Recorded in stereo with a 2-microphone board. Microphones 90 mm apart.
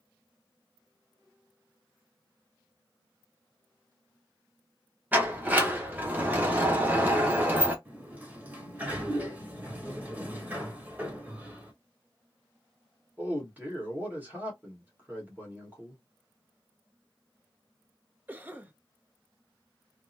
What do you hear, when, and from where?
5.1 s a sliding door: 20° right (ahead or behind), 0.8 m
7.8 s a sliding door: 20° right (ahead or behind), 1.1 m
13.2 s a man speaking: 20° right (ahead or behind), 1.7 m
18.3 s a cough: 20° right (ahead or behind), 0.6 m